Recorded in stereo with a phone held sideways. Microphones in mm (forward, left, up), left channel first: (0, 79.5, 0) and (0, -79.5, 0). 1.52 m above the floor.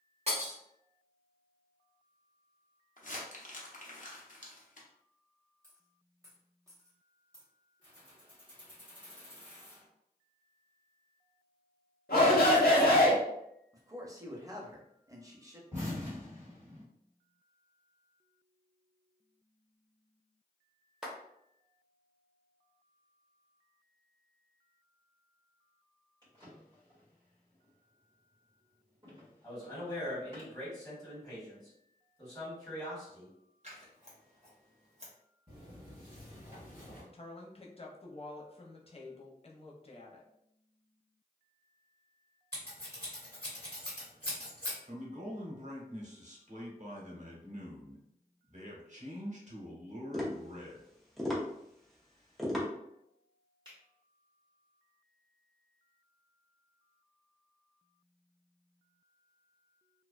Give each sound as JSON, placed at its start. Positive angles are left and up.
{"t": 0.3, "sound": "breaking glass", "side_deg": -45, "distance_m": 0.9}
{"t": 3.0, "sound": "crumpling", "side_deg": 55, "distance_m": 0.6}
{"t": 5.6, "sound": "a dropped coin", "side_deg": -20, "distance_m": 1.0}
{"t": 7.8, "sound": "keys jangling", "side_deg": -30, "distance_m": 1.1}
{"t": 12.1, "sound": "a shout", "side_deg": 75, "distance_m": 1.0}
{"t": 13.7, "sound": "a man speaking", "side_deg": -20, "distance_m": 0.6}
{"t": 15.7, "sound": "an explosion", "side_deg": -15, "distance_m": 1.8}
{"t": 21.0, "sound": "a clap", "side_deg": -5, "distance_m": 0.6}
{"t": 26.2, "sound": "a drawer", "side_deg": -25, "distance_m": 1.4}
{"t": 29.4, "sound": "a man speaking", "side_deg": 10, "distance_m": 1.6}
{"t": 33.6, "sound": "scissors", "side_deg": -45, "distance_m": 0.9}
{"t": 35.5, "sound": "footsteps", "side_deg": -30, "distance_m": 1.9}
{"t": 37.1, "sound": "a woman speaking", "side_deg": 40, "distance_m": 0.5}
{"t": 42.5, "sound": "scissors", "side_deg": 15, "distance_m": 1.8}
{"t": 44.9, "sound": "a man speaking", "side_deg": -50, "distance_m": 0.8}
{"t": 50.1, "sound": "tapping", "side_deg": 0, "distance_m": 0.7}
{"t": 53.6, "sound": "a finger snap", "side_deg": -25, "distance_m": 1.3}